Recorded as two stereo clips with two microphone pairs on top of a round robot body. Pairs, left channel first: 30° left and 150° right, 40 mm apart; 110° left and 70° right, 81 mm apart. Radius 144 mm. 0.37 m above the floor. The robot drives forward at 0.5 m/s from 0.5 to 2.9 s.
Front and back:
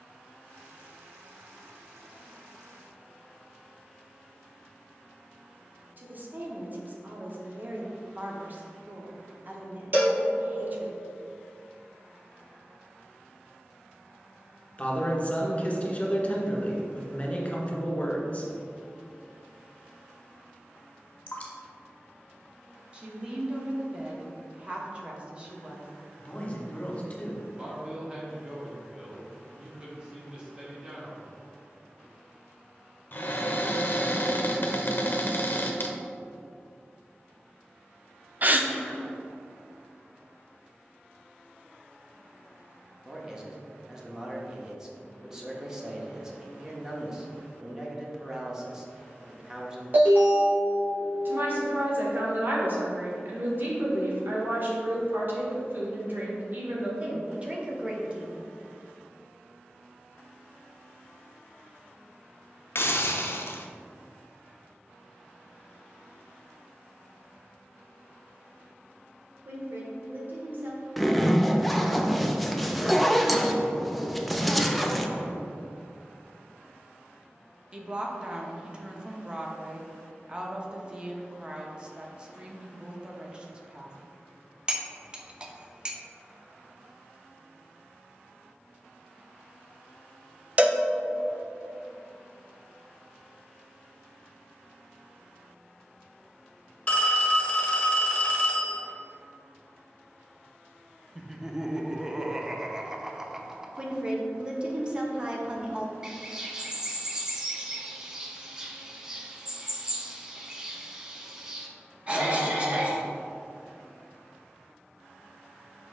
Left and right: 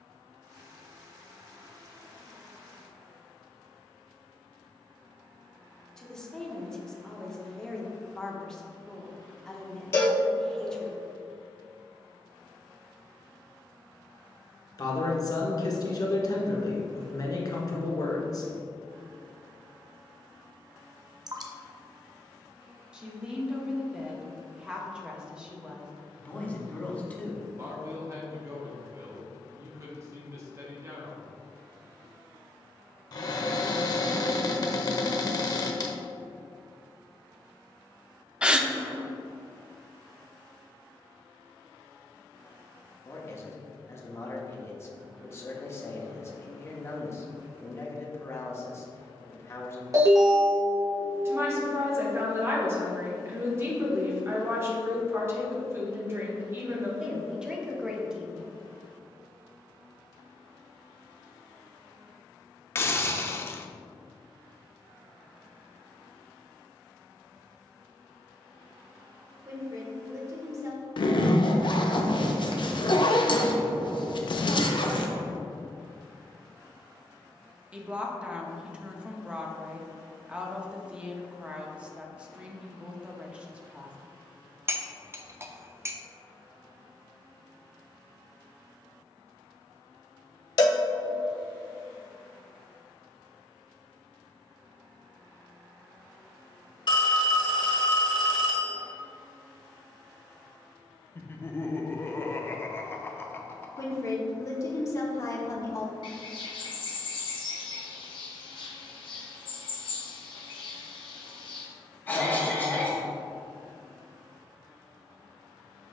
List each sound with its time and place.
6.0 s a woman speaking: 170° right, 1.3 m
9.9 s a cowbell: 170° left, 1.9 m
14.8 s a man speaking: 80° left, 1.9 m
21.3 s dripping: 30° right, 0.7 m
22.9 s a woman speaking: 135° right, 1.3 m
26.2 s a man speaking: 45° left, 1.5 m
27.6 s a man speaking: 95° right, 1.6 m
33.1 s a cupboard door: 70° left, 1.0 m
38.4 s a gasp: 145° right, 0.7 m
43.0 s a man speaking: 140° left, 1.4 m
49.9 s an alarm: 110° right, 2 m
51.2 s a woman speaking: 125° right, 1.6 m
57.0 s a woman speaking: 140° right, 1.3 m
62.8 s a hiss: 50° left, 0.6 m
69.5 s a woman speaking: 120° right, 1.5 m
71.0 s a zipper: 120° left, 0.7 m
77.7 s a woman speaking: 125° right, 1.0 m
84.7 s cutlery clinking: 100° right, 0.7 m
90.6 s a cowbell: 150° left, 0.5 m
96.9 s a phone ringing: 85° left, 1.3 m
101.2 s laughter: 140° left, 0.8 m
103.8 s a woman speaking: 145° left, 1.3 m
106.0 s a bird: 135° left, 0.7 m
112.1 s a cough: 165° left, 1.6 m